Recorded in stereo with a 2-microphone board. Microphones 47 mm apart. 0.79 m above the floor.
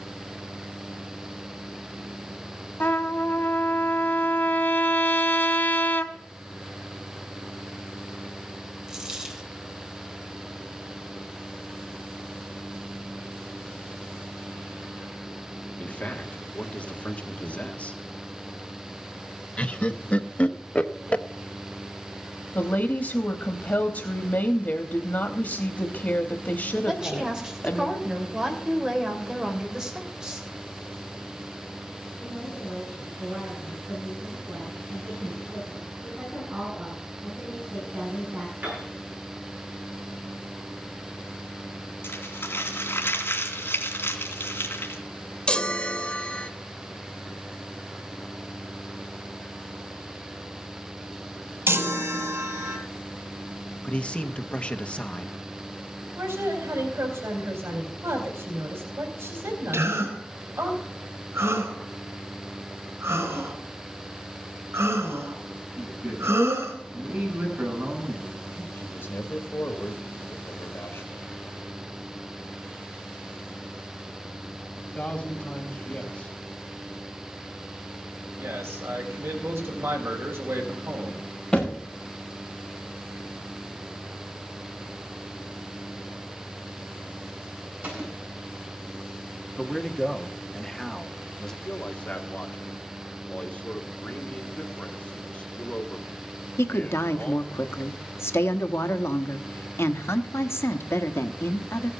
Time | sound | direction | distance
2.8 | a trumpet | 45° left (ahead or behind) | 1.1 m
8.9 | a dropped coin | 15° right (ahead or behind) | 1.8 m
15.8 | a man speaking | 30° left (ahead or behind) | 1.9 m
19.6 | laughter | 30° left (ahead or behind) | 0.9 m
22.6 | a woman speaking | 45° left (ahead or behind) | 1.1 m
26.9 | a woman speaking | 15° right (ahead or behind) | 3.5 m
32.2 | a woman speaking | 30° right (ahead or behind) | 8.5 m
38.6 | a piano | 45° right (ahead or behind) | 7 m
42.0 | crumpling | 55° left (ahead or behind) | 2.5 m
45.5 | a chime | 25° left (ahead or behind) | 0.7 m
51.7 | a chime | 65° right (ahead or behind) | 2.5 m
53.8 | a man speaking | 25° left (ahead or behind) | 1.0 m
56.1 | a woman speaking | 80° right | 4.5 m
59.7 | a gasp | 70° right (ahead or behind) | 4.5 m
65.8 | a man speaking | 45° right (ahead or behind) | 7 m
68.7 | a man speaking | 55° left (ahead or behind) | 1.4 m
74.8 | a man speaking | 25° left (ahead or behind) | 4.5 m
78.4 | a man speaking | 70° right (ahead or behind) | 4 m
81.5 | a thud | 5° left (ahead or behind) | 9 m
87.8 | an explosion | 40° right (ahead or behind) | 7.5 m
89.6 | a man speaking | 10° left (ahead or behind) | 1.4 m
91.6 | a man speaking | 30° left (ahead or behind) | 2 m
96.6 | a woman speaking | 65° left (ahead or behind) | 1.1 m